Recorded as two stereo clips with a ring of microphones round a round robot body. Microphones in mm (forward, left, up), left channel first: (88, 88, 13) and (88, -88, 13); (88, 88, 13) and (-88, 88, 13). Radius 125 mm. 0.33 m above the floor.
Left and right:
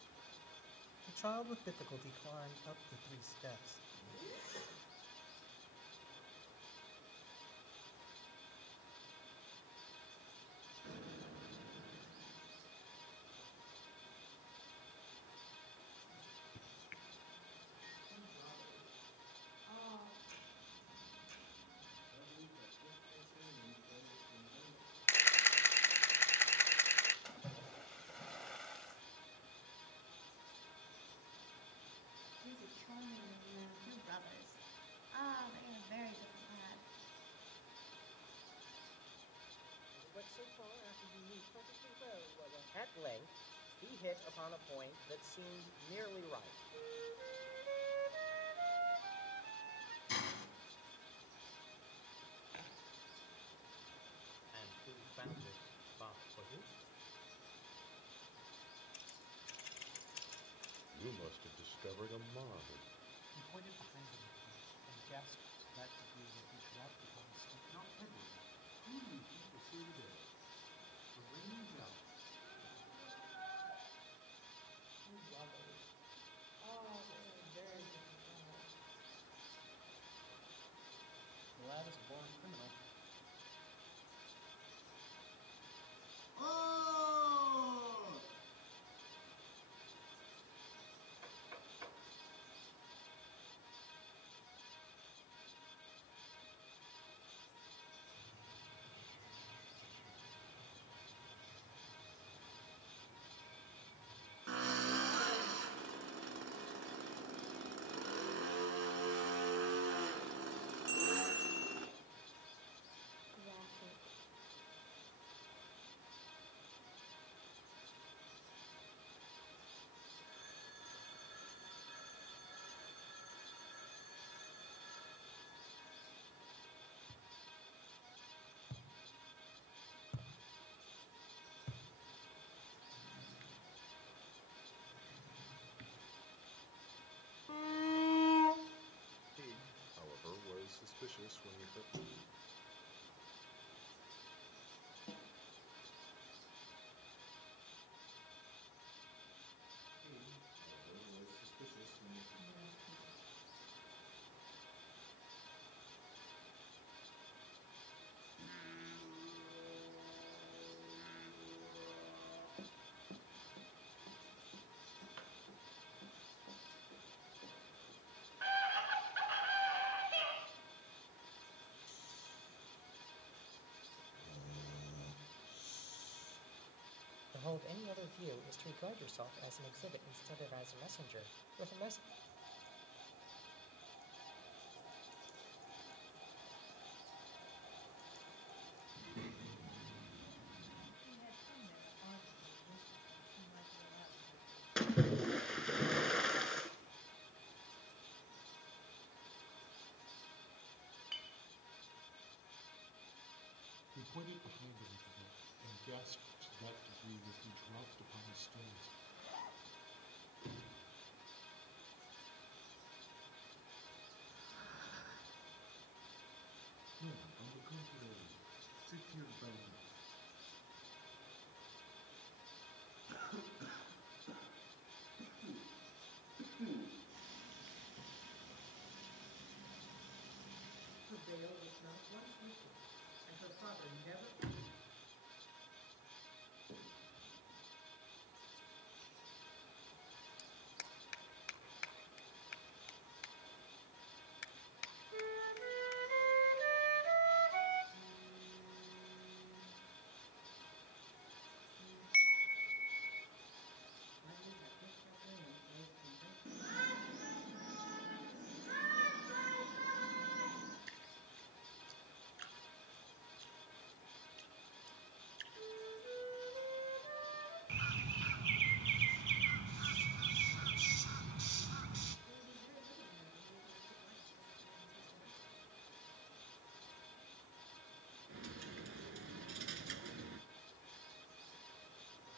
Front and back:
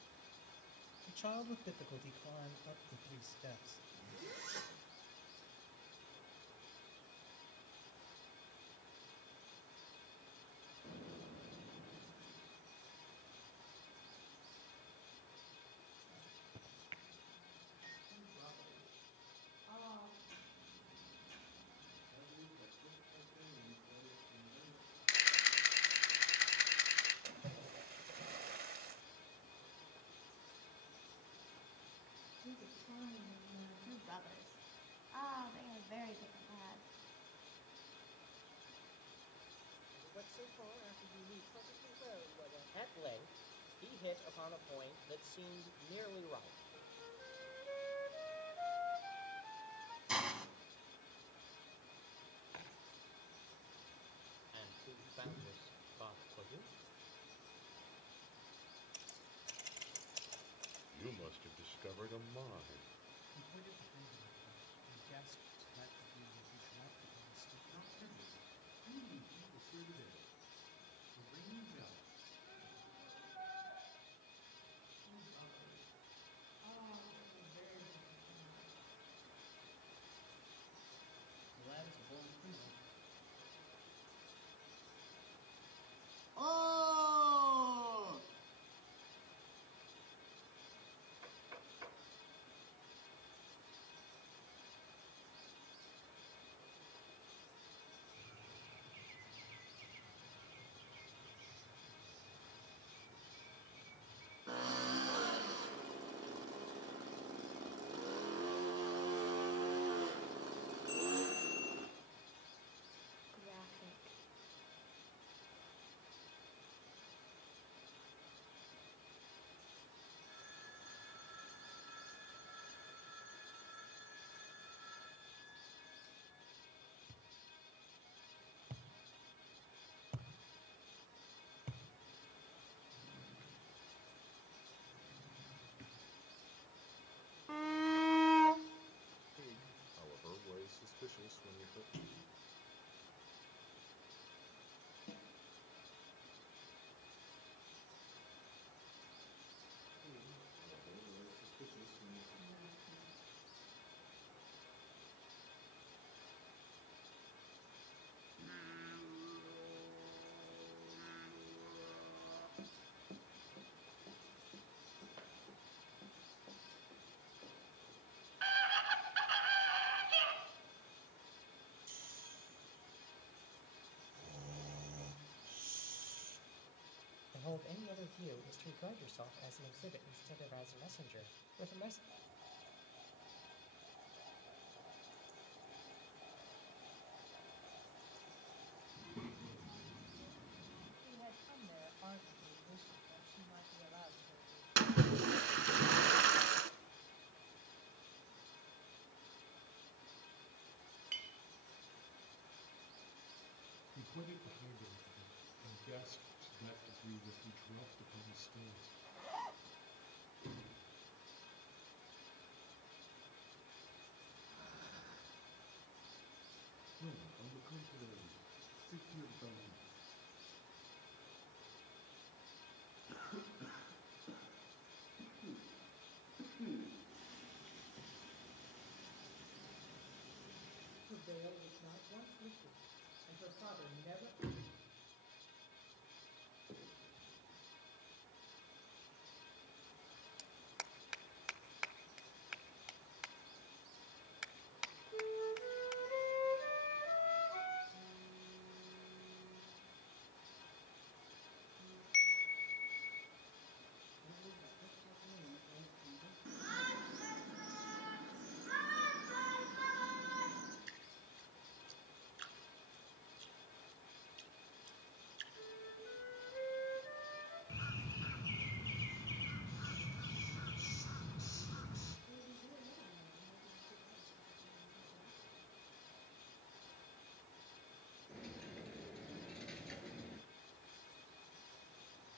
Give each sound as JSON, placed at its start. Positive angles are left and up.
{"t": 1.1, "sound": "a man speaking", "azimuth_deg": 20, "distance_m": 1.4}
{"t": 3.9, "sound": "a zipper", "azimuth_deg": 160, "distance_m": 3.0}
{"t": 10.8, "sound": "an explosion", "azimuth_deg": -70, "distance_m": 3.5}
{"t": 16.1, "sound": "a microwave", "azimuth_deg": 125, "distance_m": 1.6}
{"t": 18.1, "sound": "a woman speaking", "azimuth_deg": -115, "distance_m": 9.5}
{"t": 20.2, "sound": "ticking", "azimuth_deg": -100, "distance_m": 8.0}
{"t": 22.1, "sound": "a man speaking", "azimuth_deg": -140, "distance_m": 7.0}
{"t": 25.1, "sound": "a camera shutter", "azimuth_deg": 10, "distance_m": 1.5}
{"t": 27.2, "sound": "a splash", "azimuth_deg": 175, "distance_m": 1.2}
{"t": 32.4, "sound": "a woman speaking", "azimuth_deg": -75, "distance_m": 7.0}
{"t": 33.9, "sound": "a woman speaking", "azimuth_deg": -90, "distance_m": 2.0}
{"t": 39.9, "sound": "a man speaking", "azimuth_deg": 45, "distance_m": 1.5}
{"t": 42.7, "sound": "a man speaking", "azimuth_deg": 30, "distance_m": 1.2}
{"t": 46.7, "sound": "a flute", "azimuth_deg": -85, "distance_m": 0.9}
{"t": 50.1, "sound": "a hiss", "azimuth_deg": 95, "distance_m": 3.0}
{"t": 52.5, "sound": "chopping", "azimuth_deg": -140, "distance_m": 8.0}
{"t": 54.5, "sound": "a man speaking", "azimuth_deg": 165, "distance_m": 1.5}
{"t": 58.9, "sound": "scissors", "azimuth_deg": 110, "distance_m": 3.5}
{"t": 60.9, "sound": "a man speaking", "azimuth_deg": -105, "distance_m": 1.0}
{"t": 63.4, "sound": "a man speaking", "azimuth_deg": 10, "distance_m": 1.7}
{"t": 67.7, "sound": "a man speaking", "azimuth_deg": 15, "distance_m": 3.0}
{"t": 72.4, "sound": "a shout", "azimuth_deg": -120, "distance_m": 5.0}
{"t": 75.0, "sound": "a woman speaking", "azimuth_deg": -15, "distance_m": 7.0}
{"t": 81.6, "sound": "a man speaking", "azimuth_deg": -35, "distance_m": 1.9}
{"t": 86.4, "sound": "a shout", "azimuth_deg": 120, "distance_m": 2.5}
{"t": 91.2, "sound": "knocking", "azimuth_deg": -135, "distance_m": 1.1}
{"t": 98.1, "sound": "a bird", "azimuth_deg": -160, "distance_m": 2.5}
{"t": 104.5, "sound": "a drill", "azimuth_deg": -105, "distance_m": 3.0}
{"t": 110.9, "sound": "a bell", "azimuth_deg": -80, "distance_m": 9.5}
{"t": 113.3, "sound": "a woman speaking", "azimuth_deg": -90, "distance_m": 1.0}
{"t": 120.2, "sound": "a phone ringing", "azimuth_deg": -120, "distance_m": 5.5}
{"t": 127.1, "sound": "a thud", "azimuth_deg": 140, "distance_m": 3.0}
{"t": 132.9, "sound": "a drawer", "azimuth_deg": -100, "distance_m": 3.5}
{"t": 137.5, "sound": "a shout", "azimuth_deg": 85, "distance_m": 0.9}
{"t": 139.4, "sound": "a man speaking", "azimuth_deg": -10, "distance_m": 0.8}
{"t": 141.9, "sound": "a thud", "azimuth_deg": -20, "distance_m": 3.0}
{"t": 145.1, "sound": "a snare drum", "azimuth_deg": 30, "distance_m": 2.0}
{"t": 150.0, "sound": "a man speaking", "azimuth_deg": -90, "distance_m": 5.5}
{"t": 152.3, "sound": "a woman speaking", "azimuth_deg": -155, "distance_m": 4.5}
{"t": 158.4, "sound": "singing", "azimuth_deg": -140, "distance_m": 2.0}
{"t": 162.6, "sound": "running footsteps", "azimuth_deg": -150, "distance_m": 0.9}
{"t": 168.4, "sound": "a scream", "azimuth_deg": -170, "distance_m": 4.0}
{"t": 171.9, "sound": "snoring", "azimuth_deg": 140, "distance_m": 2.0}
{"t": 177.3, "sound": "a man speaking", "azimuth_deg": -45, "distance_m": 1.3}
{"t": 182.1, "sound": "boiling", "azimuth_deg": -110, "distance_m": 9.0}
{"t": 188.9, "sound": "a child speaking", "azimuth_deg": -90, "distance_m": 1.8}
{"t": 191.0, "sound": "a woman speaking", "azimuth_deg": 120, "distance_m": 1.9}
{"t": 194.8, "sound": "a splash", "azimuth_deg": 180, "distance_m": 1.0}
{"t": 201.1, "sound": "a clink", "azimuth_deg": 180, "distance_m": 0.5}
{"t": 203.9, "sound": "a man speaking", "azimuth_deg": -35, "distance_m": 3.0}
{"t": 209.1, "sound": "a zipper", "azimuth_deg": 90, "distance_m": 1.0}
{"t": 210.4, "sound": "a door slam", "azimuth_deg": -125, "distance_m": 6.5}
{"t": 214.2, "sound": "breathing", "azimuth_deg": -110, "distance_m": 4.0}
{"t": 217.0, "sound": "a man speaking", "azimuth_deg": -80, "distance_m": 4.0}
{"t": 223.1, "sound": "a cough", "azimuth_deg": -80, "distance_m": 4.5}
{"t": 227.1, "sound": "boiling", "azimuth_deg": -90, "distance_m": 10.0}
{"t": 231.1, "sound": "a woman speaking", "azimuth_deg": -105, "distance_m": 5.0}
{"t": 234.4, "sound": "a door slam", "azimuth_deg": -100, "distance_m": 3.5}
{"t": 236.7, "sound": "a finger snap", "azimuth_deg": -110, "distance_m": 10.0}
{"t": 240.4, "sound": "a clap", "azimuth_deg": 95, "distance_m": 1.8}
{"t": 245.1, "sound": "a flute", "azimuth_deg": -65, "distance_m": 1.2}
{"t": 247.9, "sound": "a phone buzzing", "azimuth_deg": -160, "distance_m": 5.5}
{"t": 252.1, "sound": "a chime", "azimuth_deg": -10, "distance_m": 1.4}
{"t": 254.2, "sound": "a man speaking", "azimuth_deg": -65, "distance_m": 4.0}
{"t": 256.4, "sound": "a shout", "azimuth_deg": -150, "distance_m": 5.5}
{"t": 260.9, "sound": "dripping", "azimuth_deg": -140, "distance_m": 2.0}
{"t": 265.6, "sound": "a flute", "azimuth_deg": -30, "distance_m": 3.5}
{"t": 267.7, "sound": "a bird", "azimuth_deg": -75, "distance_m": 1.1}
{"t": 272.3, "sound": "a woman speaking", "azimuth_deg": -75, "distance_m": 4.5}
{"t": 278.3, "sound": "a dropped coin", "azimuth_deg": -85, "distance_m": 0.9}